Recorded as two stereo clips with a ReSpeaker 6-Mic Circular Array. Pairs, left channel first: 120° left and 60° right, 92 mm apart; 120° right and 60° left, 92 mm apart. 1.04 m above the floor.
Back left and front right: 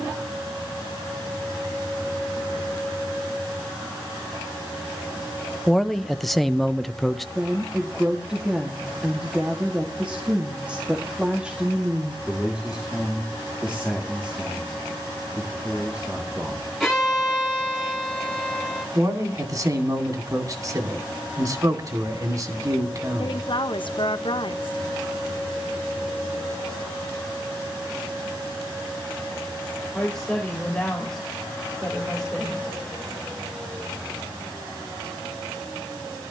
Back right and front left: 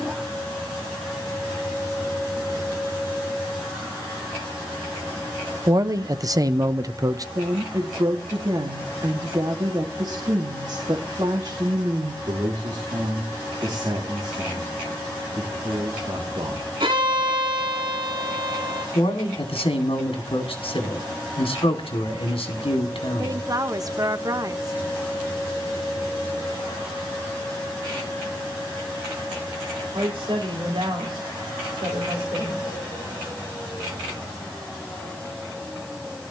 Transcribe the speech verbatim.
Orly at the same moment approached. Then it broke again and gathered up the streams that flashed in the moon. The ridge was torn, the satin sky, the clear shot gone. Orly at the same moment approached Sybil and spoke to her in a subdued tone. We're getting flowers for our bride. Great study, renowned, said her husband.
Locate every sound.
5.7 s a man speaking: 30° left, 0.9 m
7.3 s a woman speaking: 15° left, 1.8 m
12.3 s a man speaking: 20° left, 2.5 m
16.8 s a violin: 30° left, 7 m
18.9 s a man speaking: 110° right, 2 m
23.2 s a woman speaking: 105° left, 1.0 m
29.9 s a woman speaking: 40° left, 3.5 m